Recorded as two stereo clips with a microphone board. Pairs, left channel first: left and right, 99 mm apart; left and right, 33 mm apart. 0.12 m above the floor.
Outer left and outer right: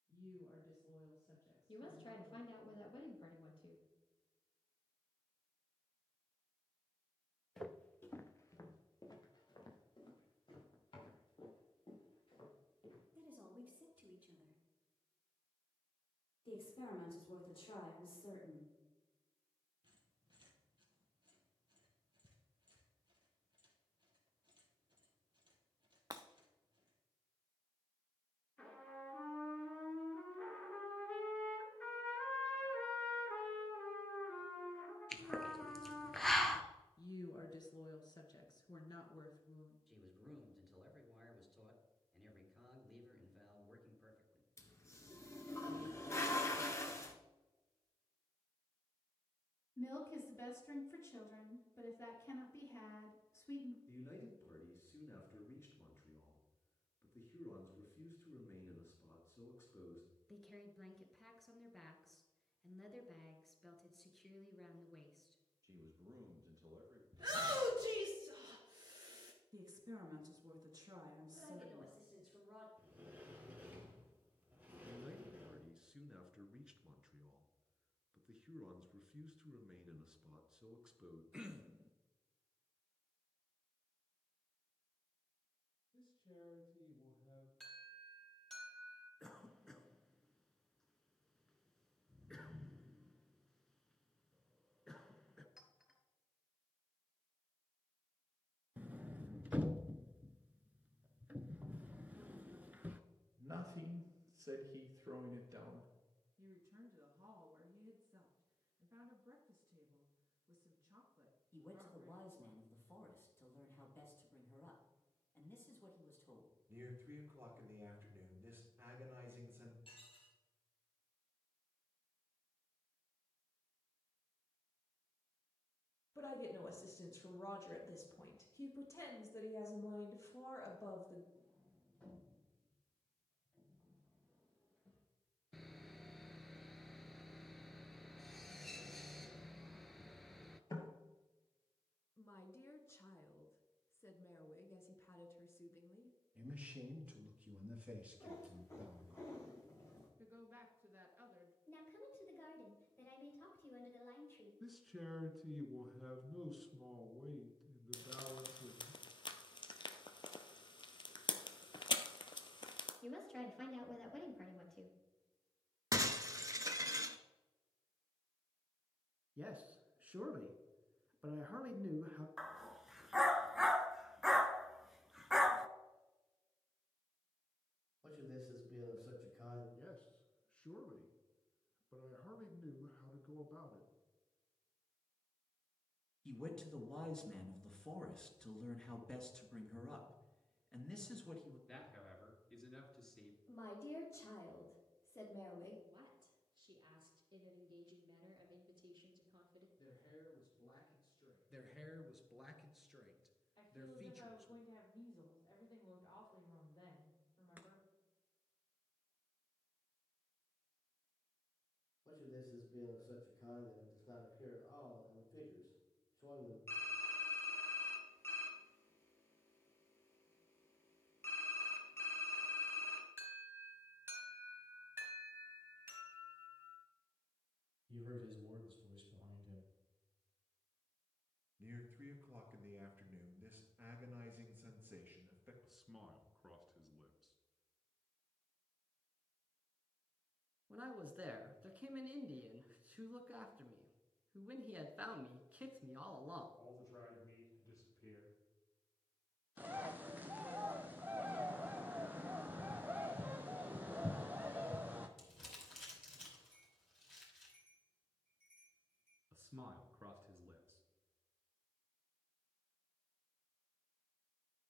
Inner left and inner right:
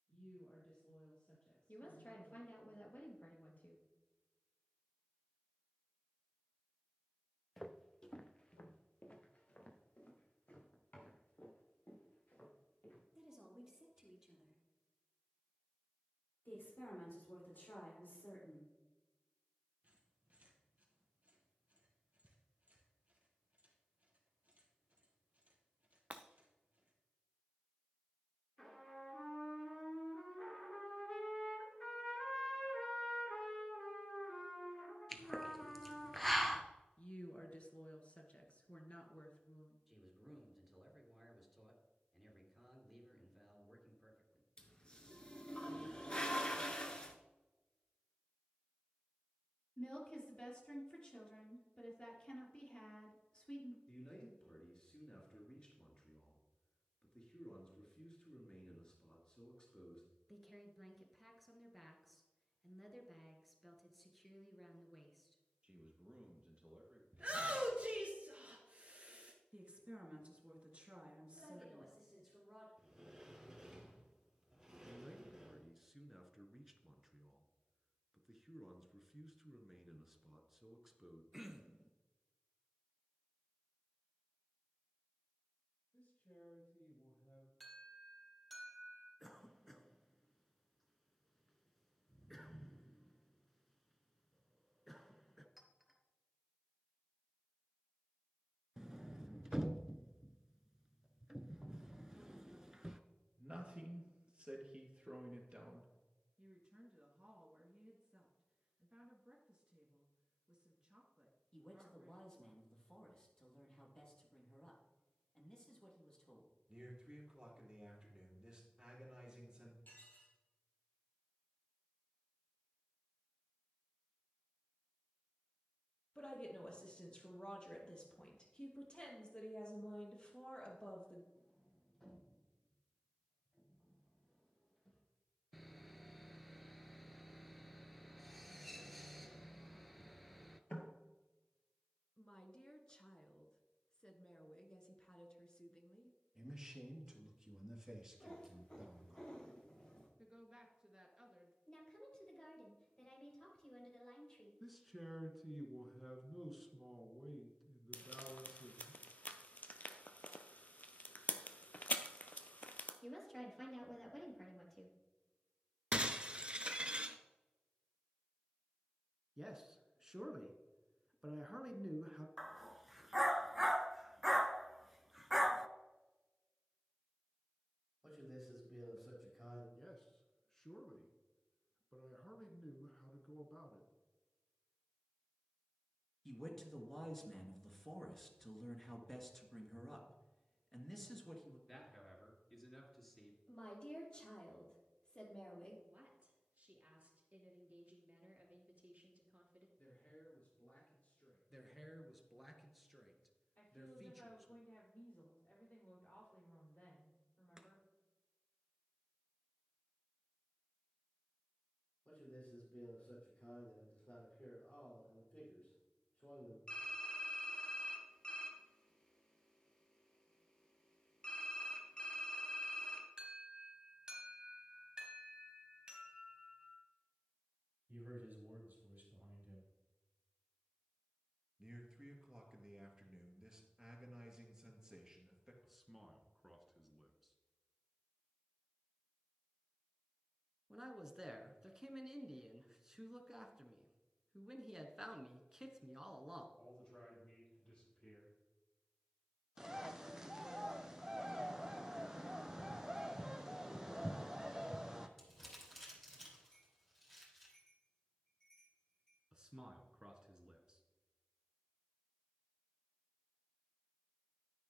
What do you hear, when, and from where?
0.1 s a woman speaking: 35° left (ahead or behind), 2.5 m
1.7 s a woman speaking: 65° left (ahead or behind), 2.5 m
7.6 s footsteps: 5° left (ahead or behind), 1.0 m; by 13.0 s 65° left (ahead or behind), 5 m
13.2 s a woman speaking: 15° right (ahead or behind), 3.5 m
16.4 s a woman speaking: 70° left (ahead or behind), 5.5 m
19.8 s a squeak: 50° right (ahead or behind), 2 m
26.1 s breaking glass: 40° right (ahead or behind), 1.1 m
28.6 s a trumpet: 15° left (ahead or behind), 2.5 m
35.1 s a pop: 5° left (ahead or behind), 1.1 m
37.0 s a woman speaking: 45° left (ahead or behind), 1.7 m
39.9 s a man speaking: centre (ahead or behind), 2.5 m
44.6 s a toilet flushing: 30° left (ahead or behind), 1.2 m
49.8 s a woman speaking: 30° left (ahead or behind), 3 m
53.9 s a man speaking: 30° left (ahead or behind), 2 m
60.3 s a woman speaking: 5° left (ahead or behind), 1.6 m
65.6 s a man speaking: 35° right (ahead or behind), 2.5 m
67.1 s a shout: 45° right (ahead or behind), 1.7 m
69.5 s a woman speaking: 40° right (ahead or behind), 1.9 m
71.3 s a woman speaking: centre (ahead or behind), 2.5 m
72.8 s a sliding door: 20° right (ahead or behind), 2.0 m
74.8 s a man speaking: 5° right (ahead or behind), 1.2 m
81.3 s throat clearing: 10° right (ahead or behind), 1.0 m
85.9 s a man speaking: 60° left (ahead or behind), 4.5 m
87.6 s an alarm: 5° left (ahead or behind), 4 m
89.2 s a cough: 5° left (ahead or behind), 1.1 m
95.6 s a clink: 5° right (ahead or behind), 1.6 m
98.8 s a sliding door: 15° right (ahead or behind), 0.6 m
103.4 s a man speaking: 35° right (ahead or behind), 2.5 m
106.4 s a woman speaking: 30° right (ahead or behind), 1.9 m
111.5 s a man speaking: 25° left (ahead or behind), 3 m
116.7 s a man speaking: 25° right (ahead or behind), 3.5 m
119.9 s dishes clattering: 70° left (ahead or behind), 2 m
126.2 s a woman speaking: 30° left (ahead or behind), 2.5 m
131.3 s a sliding door: 15° left (ahead or behind), 3 m
135.5 s sawing: centre (ahead or behind), 0.7 m
140.7 s knocking: 40° left (ahead or behind), 2.0 m
142.2 s a woman speaking: 25° left (ahead or behind), 1.3 m
146.3 s a man speaking: 15° right (ahead or behind), 2.5 m
148.2 s a cat meowing: 30° left (ahead or behind), 3 m
150.2 s a woman speaking: 20° right (ahead or behind), 1.9 m
151.7 s a woman speaking: 25° left (ahead or behind), 4 m
154.6 s a man speaking: centre (ahead or behind), 1.4 m
157.9 s frying: 55° left (ahead or behind), 0.7 m
163.0 s a woman speaking: 5° left (ahead or behind), 3 m
165.9 s breaking glass: 35° right (ahead or behind), 0.8 m
169.4 s a man speaking: 15° right (ahead or behind), 1.1 m
172.4 s a dog barking: 5° right (ahead or behind), 0.6 m
178.0 s a man speaking: 5° right (ahead or behind), 5 m
179.8 s a man speaking: 15° left (ahead or behind), 1.2 m
186.2 s a man speaking: 10° left (ahead or behind), 1.8 m
191.7 s a man speaking: 5° left (ahead or behind), 2.5 m
193.5 s a woman speaking: 30° left (ahead or behind), 3.5 m
195.9 s a woman speaking: 55° right (ahead or behind), 2.5 m
199.8 s a man speaking: 50° left (ahead or behind), 2.5 m
201.5 s a man speaking: 5° right (ahead or behind), 1.6 m
203.6 s a woman speaking: 55° left (ahead or behind), 4.5 m
207.6 s chopping: 15° right (ahead or behind), 1.0 m
212.1 s a man speaking: 45° left (ahead or behind), 5 m
216.7 s typing on a keyboard: 25° left (ahead or behind), 1.9 m
223.2 s an alarm: 25° right (ahead or behind), 3.5 m
227.9 s a man speaking: 65° right (ahead or behind), 4 m
231.6 s a man speaking: 20° right (ahead or behind), 2 m
235.6 s a man speaking: centre (ahead or behind), 1.3 m
240.7 s a man speaking: 15° right (ahead or behind), 1.1 m
246.6 s a man speaking: 35° left (ahead or behind), 5.5 m
249.6 s a bird: 20° right (ahead or behind), 1.0 m
255.2 s crumpling: centre (ahead or behind), 5.5 m
256.5 s a bell: 25° left (ahead or behind), 4 m
259.3 s a man speaking: 25° right (ahead or behind), 1.2 m